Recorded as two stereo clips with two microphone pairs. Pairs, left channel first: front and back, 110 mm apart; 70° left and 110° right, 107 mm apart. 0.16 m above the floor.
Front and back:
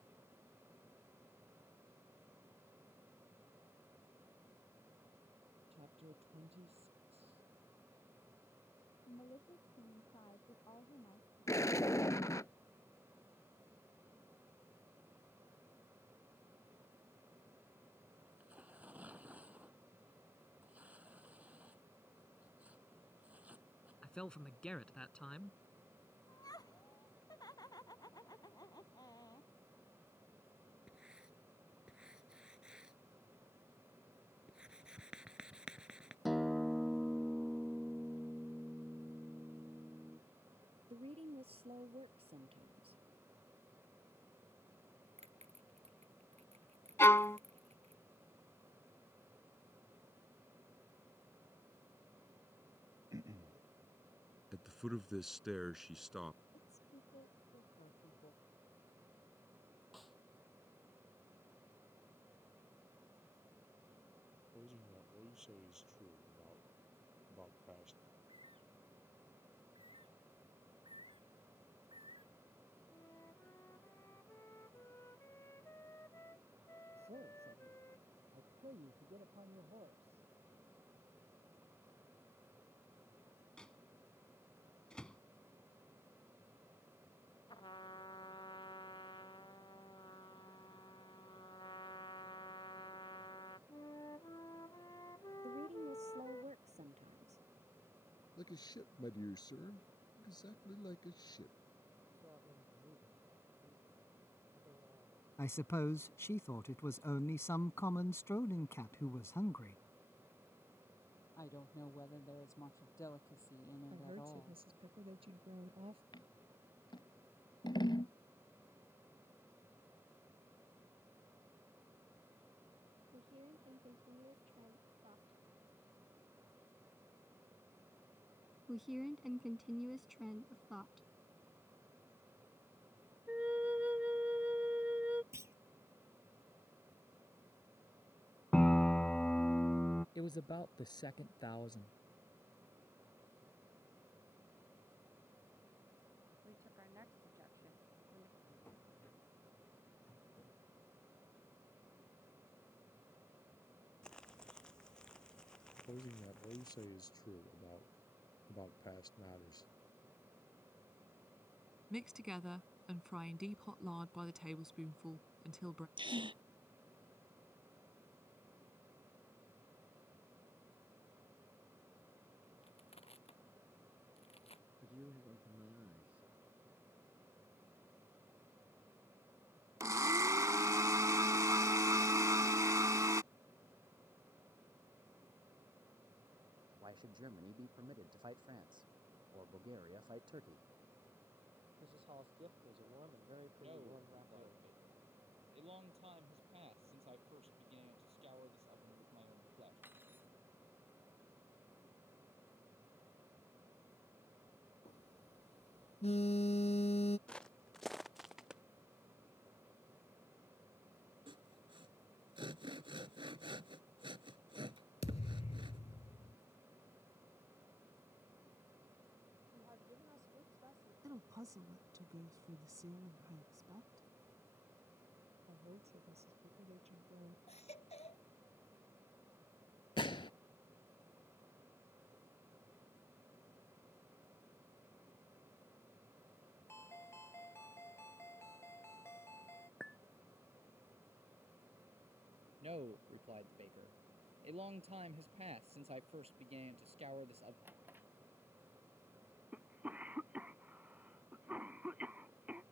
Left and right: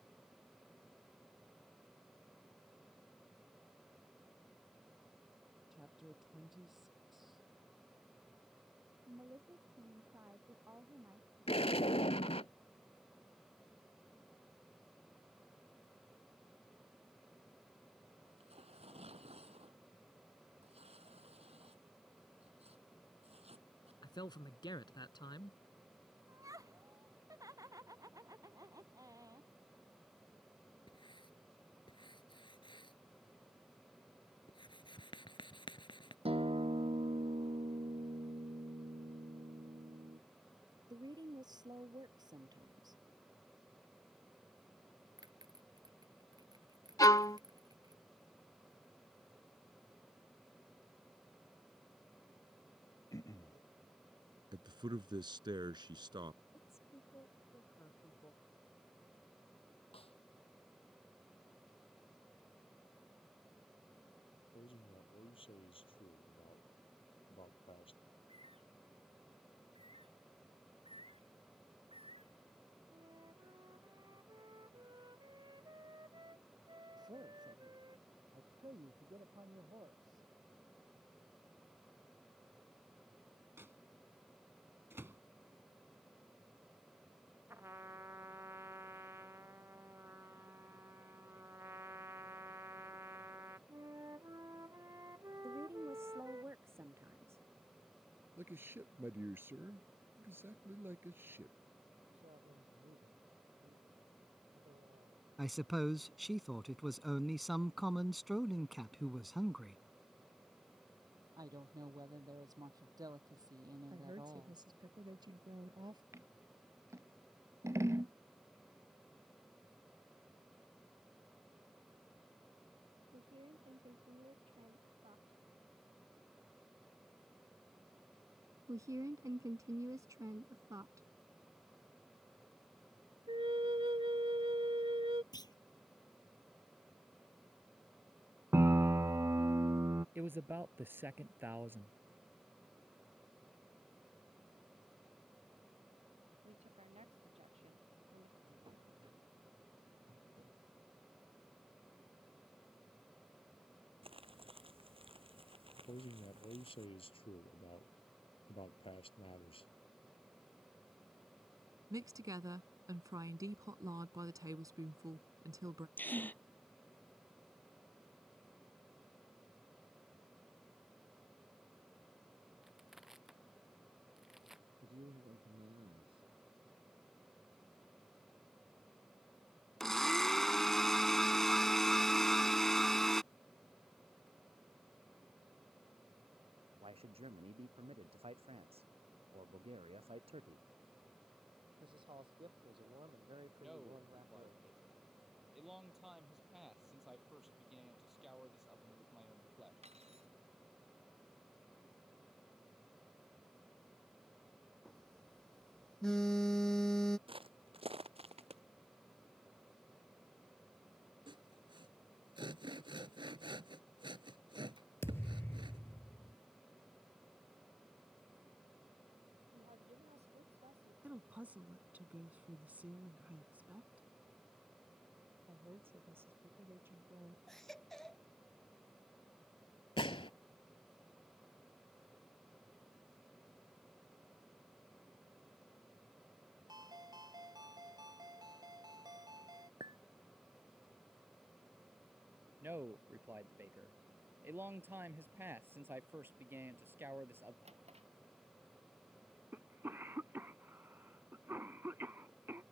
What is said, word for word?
Chapter twenty-six. Melissa's queen cried with all her might. I fell from a garret that time. The reading was slow work sometimes. At the foot of this stair, she stopped. It's people, people, people. Supposing that what you say is true about, about past. Sir, said he, I pray you to get upon your horse. The reading was slow work sometimes. Like a ship, my dear sir. Exactly like a ship. I suppose she thought it was only some common strolling cat who was hungry. I don't know whether there is much of delicacy in it at all. I heard, said Missus Pepper, that you've grown off. The hearing and continuous tread stopped. Coherent and continuous trend of thought. It was about the second thousand. We took our next projection. Supposing that what you say is true about about past matters. Mix together and fry in deep hot lard by the tablespoonful until brown. Why should Germany be permitted to fight France, or Bulgaria fight Turkey? Missus Hall's gift was a warm and very pretty no, warm wrapper. A long time has passed since I first began to scour this oven with my own flesh. Mm. It'll puzzle it to go through the ceiling, I expect. I heard, said Missus Pepper, that you've grown. No, replied the baker. A long time has passed since I first began to scour this oven.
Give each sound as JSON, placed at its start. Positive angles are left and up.
{"t": 5.7, "sound": "a woman speaking", "azimuth_deg": 160}
{"t": 9.1, "sound": "a woman speaking", "azimuth_deg": -45}
{"t": 11.5, "sound": "an explosion", "azimuth_deg": 60}
{"t": 18.2, "sound": "tearing paper", "azimuth_deg": -100}
{"t": 24.0, "sound": "a man speaking", "azimuth_deg": 80}
{"t": 26.3, "sound": "laughter", "azimuth_deg": -55}
{"t": 30.9, "sound": "writing", "azimuth_deg": 100}
{"t": 36.2, "sound": "a guitar", "azimuth_deg": -90}
{"t": 40.9, "sound": "a woman speaking", "azimuth_deg": -155}
{"t": 45.2, "sound": "a bell", "azimuth_deg": -160}
{"t": 47.0, "sound": "a violin", "azimuth_deg": 50}
{"t": 53.1, "sound": "throat clearing", "azimuth_deg": 125}
{"t": 54.5, "sound": "a man speaking", "azimuth_deg": -90}
{"t": 56.5, "sound": "a woman speaking", "azimuth_deg": 5}
{"t": 59.9, "sound": "a snare drum", "azimuth_deg": 90}
{"t": 64.5, "sound": "a man speaking", "azimuth_deg": 95}
{"t": 68.1, "sound": "a bird", "azimuth_deg": -140}
{"t": 72.9, "sound": "a flute", "azimuth_deg": -65}
{"t": 77.0, "sound": "a man speaking", "azimuth_deg": -160}
{"t": 83.6, "sound": "a microwave", "azimuth_deg": -70}
{"t": 87.5, "sound": "a trumpet", "azimuth_deg": -45}
{"t": 93.7, "sound": "a flute", "azimuth_deg": -50}
{"t": 95.4, "sound": "a woman speaking", "azimuth_deg": -175}
{"t": 98.4, "sound": "a man speaking", "azimuth_deg": -45}
{"t": 102.1, "sound": "a man speaking", "azimuth_deg": -110}
{"t": 105.4, "sound": "a man speaking", "azimuth_deg": -20}
{"t": 111.4, "sound": "a woman speaking", "azimuth_deg": -60}
{"t": 113.9, "sound": "a woman speaking", "azimuth_deg": -155}
{"t": 116.1, "sound": "scissors", "azimuth_deg": -45}
{"t": 123.1, "sound": "a woman speaking", "azimuth_deg": -145}
{"t": 128.7, "sound": "a woman speaking", "azimuth_deg": -90}
{"t": 133.3, "sound": "a flute", "azimuth_deg": -105}
{"t": 135.3, "sound": "a clunk", "azimuth_deg": 115}
{"t": 138.5, "sound": "a piano", "azimuth_deg": -70}
{"t": 140.2, "sound": "a man speaking", "azimuth_deg": -45}
{"t": 146.4, "sound": "a woman speaking", "azimuth_deg": -115}
{"t": 148.4, "sound": "a drawer", "azimuth_deg": -70}
{"t": 154.0, "sound": "crumpling", "azimuth_deg": -80}
{"t": 155.9, "sound": "a man speaking", "azimuth_deg": 50}
{"t": 161.9, "sound": "a woman speaking", "azimuth_deg": -95}
{"t": 166.0, "sound": "a gasp", "azimuth_deg": 140}
{"t": 172.6, "sound": "crushing", "azimuth_deg": -25}
{"t": 174.8, "sound": "a man speaking", "azimuth_deg": -105}
{"t": 179.8, "sound": "a blender", "azimuth_deg": 155}
{"t": 186.8, "sound": "a man speaking", "azimuth_deg": -135}
{"t": 191.8, "sound": "a man speaking", "azimuth_deg": -145}
{"t": 193.6, "sound": "a man speaking", "azimuth_deg": 165}
{"t": 199.8, "sound": "cutlery clinking", "azimuth_deg": -105}
{"t": 204.8, "sound": "a phone buzzing", "azimuth_deg": -15}
{"t": 207.3, "sound": "footsteps", "azimuth_deg": -80}
{"t": 211.3, "sound": "sawing", "azimuth_deg": -145}
{"t": 215.0, "sound": "a thud", "azimuth_deg": 5}
{"t": 219.5, "sound": "a woman speaking", "azimuth_deg": -115}
{"t": 221.0, "sound": "a woman speaking", "azimuth_deg": -170}
{"t": 225.5, "sound": "a woman speaking", "azimuth_deg": 180}
{"t": 227.5, "sound": "a baby crying", "azimuth_deg": -15}
{"t": 230.0, "sound": "a gunshot", "azimuth_deg": 40}
{"t": 236.7, "sound": "a ringtone", "azimuth_deg": -65}
{"t": 239.8, "sound": "a clink", "azimuth_deg": -80}
{"t": 242.6, "sound": "a man speaking", "azimuth_deg": 180}
{"t": 247.7, "sound": "a drawer", "azimuth_deg": -105}
{"t": 249.5, "sound": "a cough", "azimuth_deg": -125}